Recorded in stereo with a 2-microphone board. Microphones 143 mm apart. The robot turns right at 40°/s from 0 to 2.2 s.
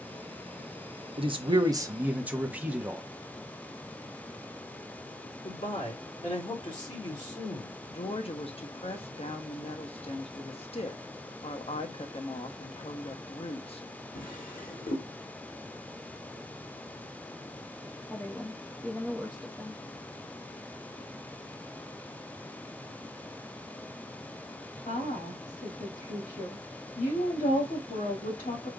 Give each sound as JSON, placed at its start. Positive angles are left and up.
{"t": 1.2, "sound": "a man speaking", "azimuth_deg": -55, "distance_m": 0.7}
{"t": 5.4, "sound": "a man speaking", "side_deg": 55, "distance_m": 2.5}
{"t": 7.9, "sound": "a woman speaking", "side_deg": 45, "distance_m": 0.8}
{"t": 14.2, "sound": "a drawer", "side_deg": 90, "distance_m": 1.2}
{"t": 18.1, "sound": "a woman speaking", "side_deg": 10, "distance_m": 0.6}
{"t": 24.9, "sound": "a woman speaking", "side_deg": 80, "distance_m": 2.5}